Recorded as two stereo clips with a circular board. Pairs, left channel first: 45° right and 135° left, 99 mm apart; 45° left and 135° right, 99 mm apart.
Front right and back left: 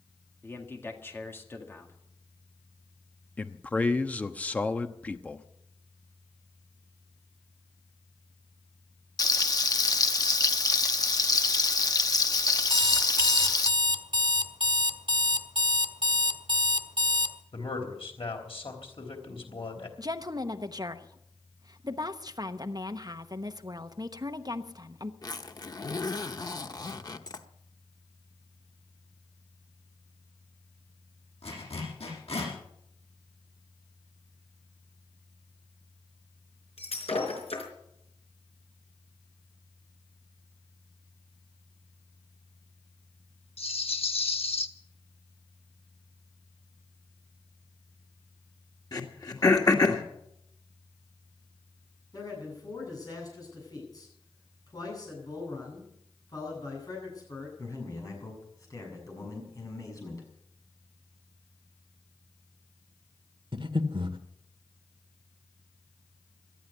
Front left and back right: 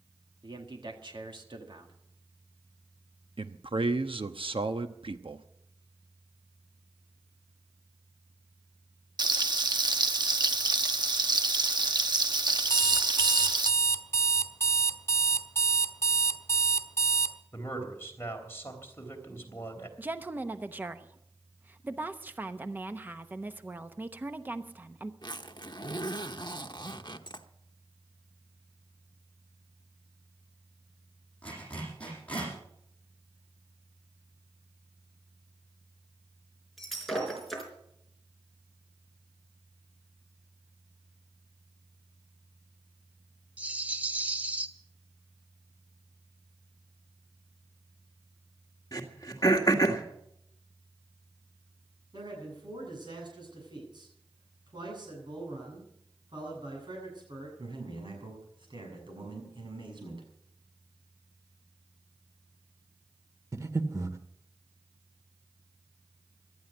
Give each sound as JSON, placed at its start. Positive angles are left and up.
{"t": 0.4, "sound": "a man speaking", "azimuth_deg": -110, "distance_m": 1.9}
{"t": 3.4, "sound": "a man speaking", "azimuth_deg": -120, "distance_m": 1.0}
{"t": 9.2, "sound": "frying", "azimuth_deg": -95, "distance_m": 0.9}
{"t": 12.7, "sound": "an alarm clock", "azimuth_deg": 105, "distance_m": 1.2}
{"t": 17.5, "sound": "a man speaking", "azimuth_deg": -20, "distance_m": 3.5}
{"t": 20.0, "sound": "a woman speaking", "azimuth_deg": 160, "distance_m": 1.0}
{"t": 25.2, "sound": "a zipper", "azimuth_deg": 5, "distance_m": 0.9}
{"t": 31.4, "sound": "a zipper", "azimuth_deg": -35, "distance_m": 7.5}
{"t": 36.8, "sound": "breaking glass", "azimuth_deg": -45, "distance_m": 4.5}
{"t": 43.6, "sound": "a rattle", "azimuth_deg": -60, "distance_m": 1.0}
{"t": 48.9, "sound": "throat clearing", "azimuth_deg": -5, "distance_m": 1.9}
{"t": 52.1, "sound": "a man speaking", "azimuth_deg": -95, "distance_m": 9.0}
{"t": 57.6, "sound": "a man speaking", "azimuth_deg": -100, "distance_m": 6.5}
{"t": 63.5, "sound": "breathing", "azimuth_deg": 170, "distance_m": 1.3}